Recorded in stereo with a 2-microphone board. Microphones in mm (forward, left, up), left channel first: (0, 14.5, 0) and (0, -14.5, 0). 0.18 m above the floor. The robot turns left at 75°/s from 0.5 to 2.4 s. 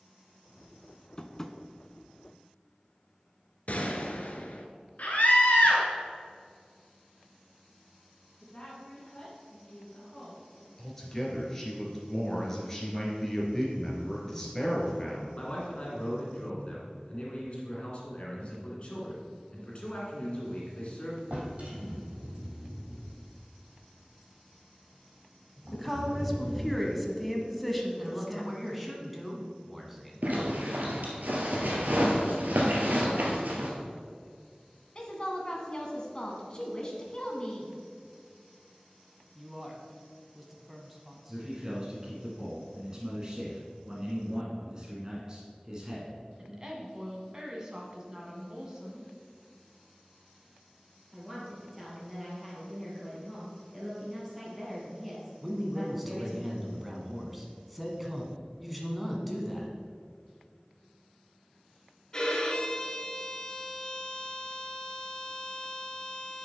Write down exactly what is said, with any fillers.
Altogether, she looked more as if she might be a big member of the sparrow family. My wife and I rode and drove them, and they were used for household errands and for the children. And for two afternoons a week, they served. The colonists were furious at the imposition of Better this look out where you're tax. shooting, too, warned Sandy. This is all Graciosa's fault. She wished to kill me. You are, was the firm response. Luffy fails to keep the bowl and his mother safe on any one of the three nights. His head. An egg boiled very soft is not unwholesome. I wanted to tell him that I had a dinner coat at home that looked enough sight better than his. Windy but rose to lay a hand on the brown horse. Said calmly, "You shall not do that."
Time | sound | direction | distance
1.2 | tapping | 30° left (ahead or behind) | 0.5 m
3.7 | a gunshot | 50° left (ahead or behind) | 0.9 m
5.0 | a scream | 60° left (ahead or behind) | 2.5 m
8.4 | a woman speaking | 35° left (ahead or behind) | 1.7 m
10.8 | a man speaking | 10° left (ahead or behind) | 2 m
15.3 | a man speaking | 40° left (ahead or behind) | 2 m
21.3 | a drawer | 55° right (ahead or behind) | 2.5 m
25.7 | a woman speaking | centre (ahead or behind) | 1.0 m
28.0 | a man speaking | centre (ahead or behind) | 1.5 m
30.2 | a zipper | 75° right (ahead or behind) | 1.7 m
35.0 | a woman speaking | 30° left (ahead or behind) | 1.4 m
39.4 | a man speaking | 10° right (ahead or behind) | 1.1 m
41.3 | a man speaking | 20° right (ahead or behind) | 1.7 m
46.4 | a woman speaking | 25° right (ahead or behind) | 1.5 m
51.1 | a woman speaking | 5° right (ahead or behind) | 3 m
55.4 | a man speaking | centre (ahead or behind) | 1.4 m
62.1 | a violin | 25° left (ahead or behind) | 0.7 m